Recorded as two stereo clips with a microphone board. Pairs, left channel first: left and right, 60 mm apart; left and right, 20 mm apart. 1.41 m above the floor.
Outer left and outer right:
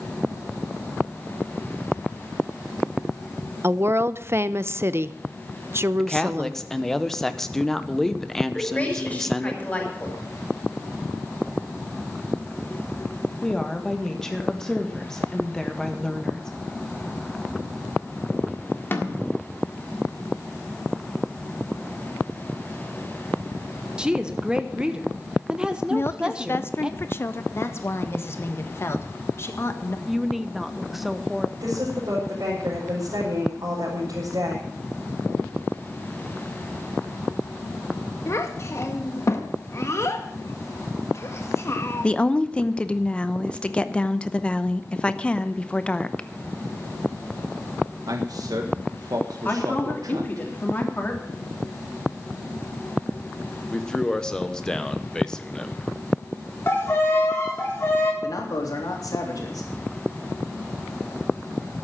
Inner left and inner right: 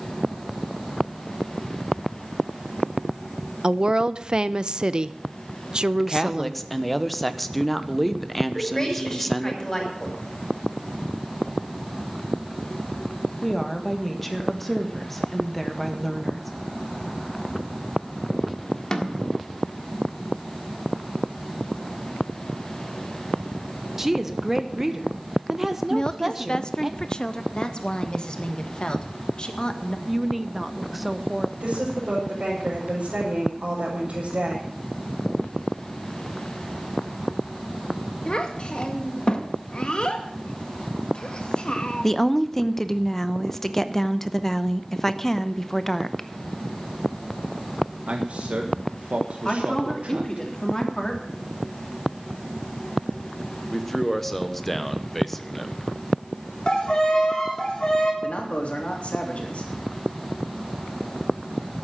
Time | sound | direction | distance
3.6 | a woman speaking | 45° right (ahead or behind) | 0.6 m
6.0 | a woman speaking | 5° left (ahead or behind) | 0.9 m
8.6 | a woman speaking | 25° left (ahead or behind) | 5 m
13.4 | a woman speaking | 10° left (ahead or behind) | 1.6 m
18.9 | a snare drum | 35° left (ahead or behind) | 1.6 m
24.0 | a woman speaking | 15° right (ahead or behind) | 1.2 m
25.9 | a woman speaking | 40° left (ahead or behind) | 0.5 m
27.5 | a woman speaking | 45° left (ahead or behind) | 1.6 m
30.1 | a woman speaking | 5° right (ahead or behind) | 0.9 m
31.6 | a woman speaking | 75° right (ahead or behind) | 5 m
38.3 | a child speaking | 50° left (ahead or behind) | 1.8 m
42.0 | a woman speaking | 15° left (ahead or behind) | 0.7 m
48.1 | a man speaking | 80° right | 1.6 m
49.5 | a woman speaking | 30° left (ahead or behind) | 3 m
53.7 | a man speaking | 10° left (ahead or behind) | 1.0 m
56.7 | a violin | 40° left (ahead or behind) | 4 m
58.2 | a man speaking | 85° left | 3 m